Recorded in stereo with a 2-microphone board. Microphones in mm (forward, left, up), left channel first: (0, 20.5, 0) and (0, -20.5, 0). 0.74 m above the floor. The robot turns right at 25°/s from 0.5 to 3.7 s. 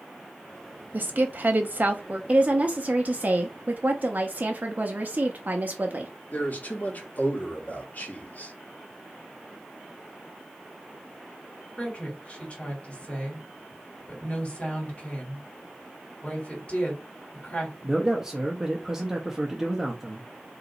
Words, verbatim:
The skiff headed southward. It is unnecessary to say with what delight Sandford was received by Miss Woodley. There is too much odor about cheese. Frederick, she tried to say, but no sound came. Or if it did, a crack. No doubt, sir, but at present I prefer to do without them.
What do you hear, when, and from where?
0.9 s a woman speaking: 95° right, 0.7 m; by 2.2 s 65° right, 0.7 m
2.3 s a woman speaking: 130° right, 0.5 m; by 6.1 s 95° right, 0.5 m
6.3 s a man speaking: 45° left (ahead or behind), 1.2 m
11.8 s a woman speaking: 35° left (ahead or behind), 2.0 m
17.8 s a man speaking: 10° right (ahead or behind), 0.6 m